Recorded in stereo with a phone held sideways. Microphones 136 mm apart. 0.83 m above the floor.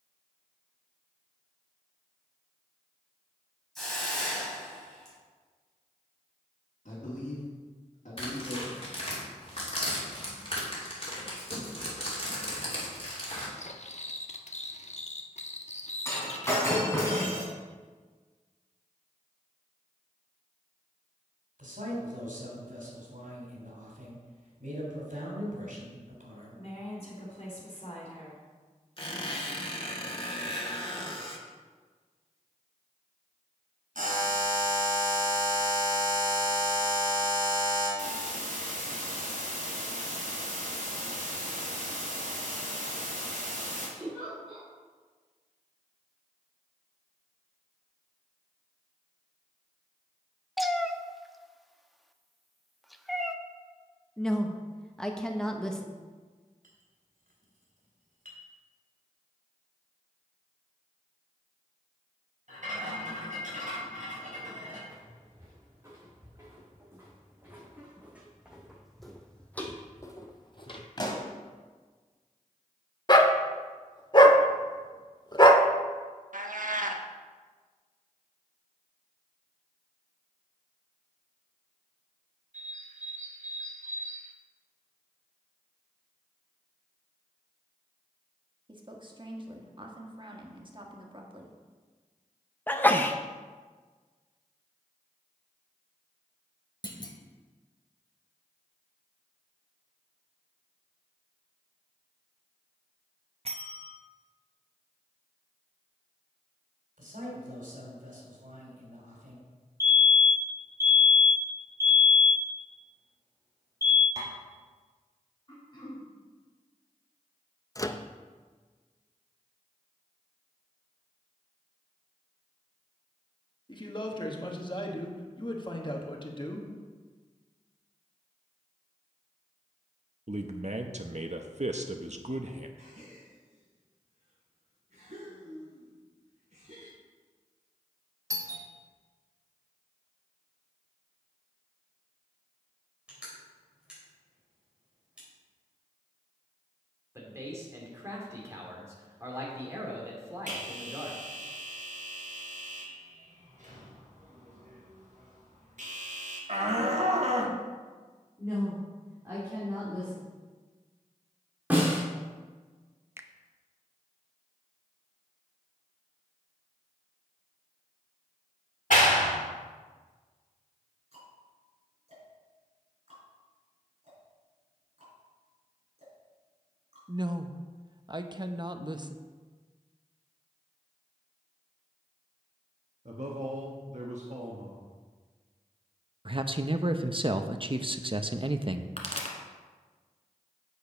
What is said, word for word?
I believe I believe that The sight of those seven vessels lying in the offing made a profound impression upon her. Marian took a place beside her. No, I cannot listen. He spoke strangely, often frowning and stopping abruptly. The sight of those seven vessels lying in the offing If you loved her as much as I do, you would find out what to do. Ligmanta made a fist of his good hand. But base and crafty cowards are like the arrow that flies in the dark. No, I cannot listen. No, I cannot listen. Above all, there was Alma. Perhaps he never of himself achieved success in anything.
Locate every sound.
3.8 s a hiss: centre (ahead or behind), 4 m
6.8 s a man speaking: 60° left (ahead or behind), 2 m
8.2 s tearing paper: 45° left (ahead or behind), 3 m
13.6 s cutlery clinking: 55° left (ahead or behind), 0.7 m
16.1 s breaking glass: 20° left (ahead or behind), 3.5 m
21.6 s a man speaking: 75° right (ahead or behind), 3.5 m
26.6 s a woman speaking: 50° left (ahead or behind), 3.5 m
29.0 s a squeak: 40° left (ahead or behind), 1.6 m
34.0 s a buzzer: 75° right (ahead or behind), 4 m
38.0 s a hiss: 90° right, 2.5 m
44.0 s a giggle: 40° right (ahead or behind), 4 m
50.6 s a cat meowing: centre (ahead or behind), 0.5 m
54.2 s a woman speaking: 5° left (ahead or behind), 1.0 m
56.6 s a clink: 70° right (ahead or behind), 2.5 m
62.5 s a rattle: 65° right (ahead or behind), 4.5 m
64.9 s footsteps: 25° right (ahead or behind), 4 m; by 70.9 s 45° left (ahead or behind), 1.1 m
71.0 s a pop: 30° left (ahead or behind), 1.2 m
73.1 s a dog barking: 30° left (ahead or behind), 0.8 m
76.3 s a cat meowing: 75° right (ahead or behind), 0.8 m
82.5 s a bird: 65° right (ahead or behind), 0.7 m
88.7 s a woman speaking: 35° right (ahead or behind), 1.4 m
92.7 s a sneeze: 15° left (ahead or behind), 0.5 m
96.8 s a clunk: 30° left (ahead or behind), 1.0 m
103.5 s a bell: 50° right (ahead or behind), 0.8 m
107.0 s a man speaking: 75° right (ahead or behind), 3.5 m
109.8 s a fire alarm: 25° left (ahead or behind), 1.9 m
114.2 s tapping: 25° right (ahead or behind), 3 m
115.5 s throat clearing: 35° left (ahead or behind), 2 m
117.8 s a microwave: 25° left (ahead or behind), 0.5 m
123.7 s a man speaking: 35° left (ahead or behind), 1.2 m
130.3 s a man speaking: 55° right (ahead or behind), 0.6 m
132.8 s a gasp: 55° right (ahead or behind), 5 m
138.3 s a doorbell: 25° right (ahead or behind), 1.3 m
143.1 s crushing: 10° right (ahead or behind), 4 m
147.2 s a man speaking: 20° right (ahead or behind), 2.5 m
150.5 s a bell: 65° right (ahead or behind), 3.5 m
156.5 s a shout: 55° right (ahead or behind), 1.5 m
158.4 s a woman speaking: 20° right (ahead or behind), 2.5 m
161.7 s a snare drum: 15° right (ahead or behind), 2.5 m
163.2 s a finger snap: 15° right (ahead or behind), 0.6 m
168.9 s a clap: 70° left (ahead or behind), 2.0 m
171.1 s ticking: 50° right (ahead or behind), 5 m
177.1 s a woman speaking: 30° right (ahead or behind), 0.5 m
183.1 s a man speaking: 60° right (ahead or behind), 1.1 m
186.2 s a man speaking: 40° right (ahead or behind), 0.5 m
189.0 s a pop: 50° left (ahead or behind), 1.6 m